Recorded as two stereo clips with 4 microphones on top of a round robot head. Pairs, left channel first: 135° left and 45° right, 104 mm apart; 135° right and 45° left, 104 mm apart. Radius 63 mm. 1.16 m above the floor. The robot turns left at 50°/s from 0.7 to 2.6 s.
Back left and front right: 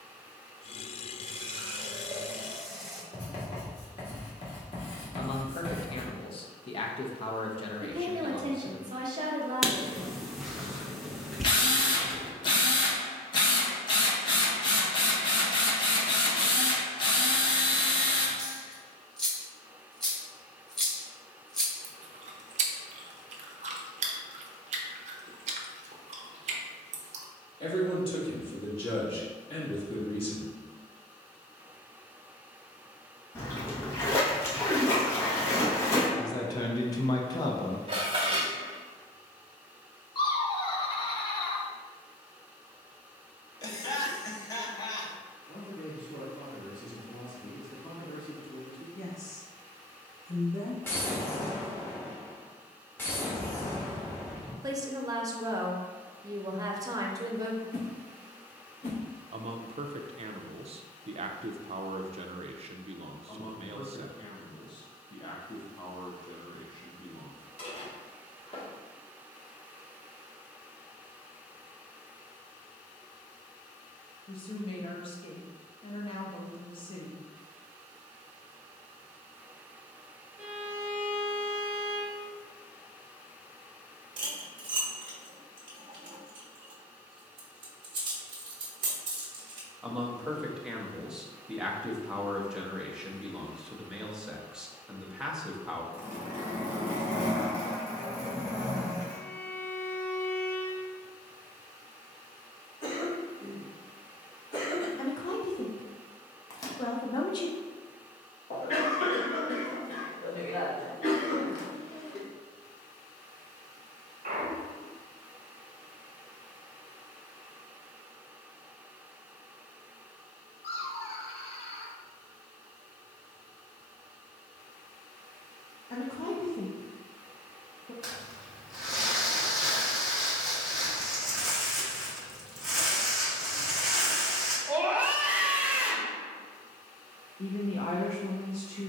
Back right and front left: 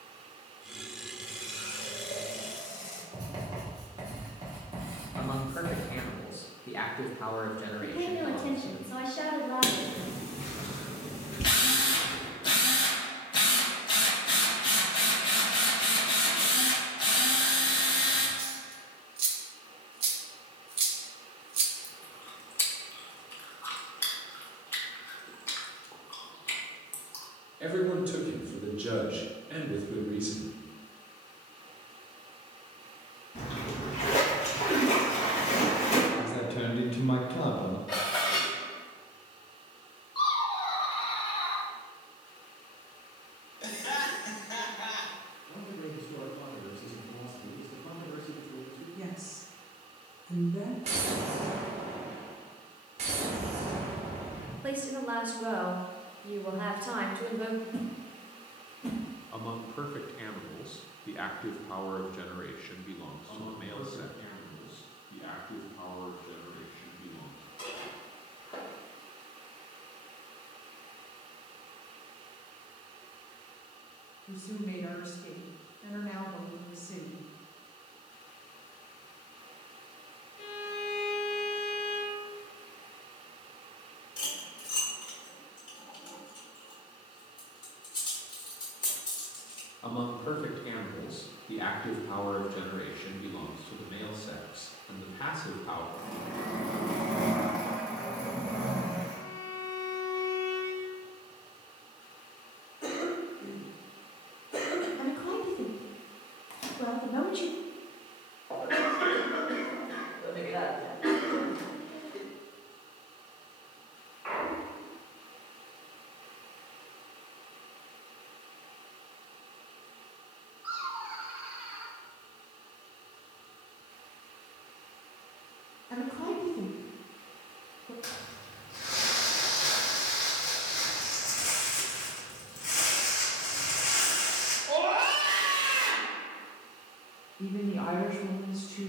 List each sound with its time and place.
1.2 s a running tap: 60° right, 0.7 m; by 3.0 s 130° right, 0.7 m
3.1 s writing: 100° left, 1.3 m
5.2 s a man speaking: 155° left, 0.8 m
7.8 s a woman speaking: 90° right, 1.0 m
9.6 s writing: 130° right, 0.9 m
11.4 s a drill: straight behind, 1.0 m
18.4 s a dropped coin: 50° left, 0.6 m
21.8 s chewing: 65° right, 0.6 m
27.6 s a man speaking: 115° left, 1.1 m
33.4 s a splash: 160° right, 1.3 m
36.2 s a man speaking: 170° right, 0.7 m
37.9 s dishes clattering: 85° right, 1.1 m
40.1 s laughter: straight behind, 1.1 m
43.6 s laughter: straight behind, 1.1 m
45.5 s a man speaking: 175° right, 1.9 m
49.0 s a woman speaking: 135° left, 1.5 m
50.8 s an explosion: 65° left, 0.8 m
54.6 s a woman speaking: 20° right, 0.7 m
57.7 s a whoosh: 130° left, 1.4 m
59.3 s a man speaking: 55° right, 0.5 m
63.3 s a man speaking: 175° right, 0.8 m
67.6 s dishes clattering: 175° left, 1.7 m
74.3 s a woman speaking: 160° left, 0.9 m
80.4 s a violin: 115° right, 0.8 m
84.2 s cutlery clinking: 85° right, 1.1 m
89.8 s a man speaking: 125° right, 0.9 m
95.9 s a zipper: 135° left, 1.8 m
99.0 s a violin: 165° right, 0.6 m
102.8 s a cough: straight behind, 1.8 m
105.0 s a woman speaking: 175° right, 0.5 m
106.5 s a microwave: 165° right, 0.7 m
108.5 s a cough: 140° left, 1.3 m
114.2 s a clunk: 50° right, 0.7 m
120.6 s laughter: 120° left, 1.0 m
125.9 s a woman speaking: 160° left, 0.6 m
128.0 s crumpling: 130° right, 1.1 m
134.7 s a scream: 25° left, 0.7 m
137.4 s a woman speaking: 165° left, 0.6 m